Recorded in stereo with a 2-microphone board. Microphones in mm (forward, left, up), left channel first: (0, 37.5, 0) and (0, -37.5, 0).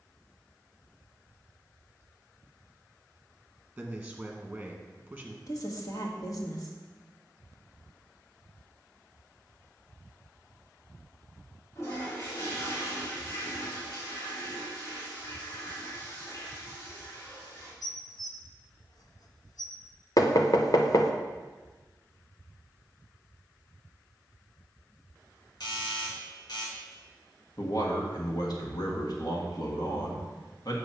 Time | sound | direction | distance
3.8 | a man speaking | 20° right (ahead or behind) | 1.6 m
5.5 | a woman speaking | 50° left (ahead or behind) | 1.5 m
11.8 | a toilet flushing | 40° left (ahead or behind) | 3.5 m
17.8 | dishes clattering | 55° left (ahead or behind) | 0.8 m
20.2 | knocking | 50° left (ahead or behind) | 0.8 m
25.6 | a doorbell | 65° left (ahead or behind) | 1.9 m
27.6 | a man speaking | 60° left (ahead or behind) | 1.5 m